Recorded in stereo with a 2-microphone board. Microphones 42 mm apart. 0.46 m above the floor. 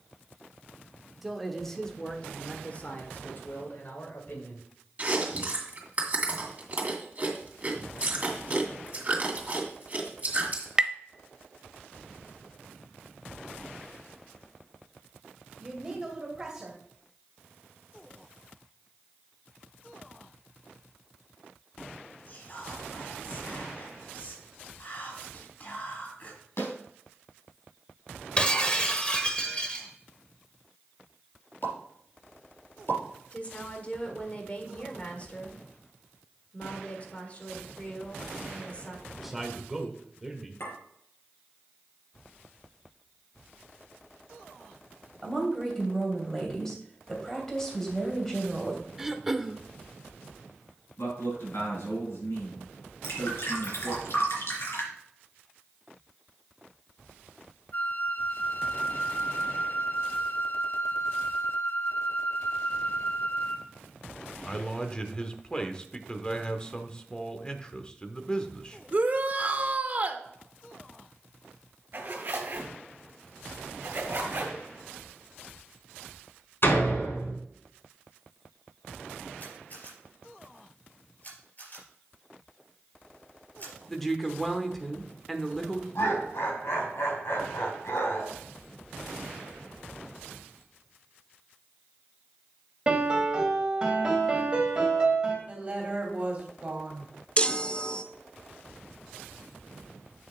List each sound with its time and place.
1.2 s a man speaking: centre (ahead or behind), 1.2 m; by 4.7 s 60° left (ahead or behind), 2 m
5.0 s chewing: 35° right (ahead or behind), 2.5 m
10.8 s tapping: 15° right (ahead or behind), 0.9 m
15.6 s a woman speaking: 20° right (ahead or behind), 1.9 m
22.3 s whispering: 40° left (ahead or behind), 3 m
26.6 s a snare drum: 70° left (ahead or behind), 4.5 m
28.4 s breaking glass: 25° left (ahead or behind), 1.2 m
31.6 s a pop: 55° left (ahead or behind), 4.5 m
33.3 s a woman speaking: 30° left (ahead or behind), 1.6 m
39.0 s a man speaking: 5° right (ahead or behind), 1.5 m
40.6 s a clink: 70° left (ahead or behind), 5 m
45.2 s a woman speaking: 10° left (ahead or behind), 3 m
49.0 s throat clearing: 5° right (ahead or behind), 0.6 m
51.0 s a man speaking: 75° left (ahead or behind), 5 m
53.0 s dripping: 65° left (ahead or behind), 3.5 m
57.7 s a flute: 55° left (ahead or behind), 0.7 m
64.4 s a man speaking: 20° left (ahead or behind), 0.9 m
68.9 s a shout: 35° right (ahead or behind), 0.9 m
71.9 s a zipper: 50° right (ahead or behind), 2 m
76.6 s a door slam: 55° left (ahead or behind), 4 m
79.4 s a camera shutter: 40° left (ahead or behind), 4 m
83.9 s a woman speaking: 10° left (ahead or behind), 1.1 m
86.0 s laughter: 70° left (ahead or behind), 3.5 m
92.9 s a piano: 15° right (ahead or behind), 3 m
95.5 s a woman speaking: 30° right (ahead or behind), 2.5 m
97.4 s a chime: 30° left (ahead or behind), 0.5 m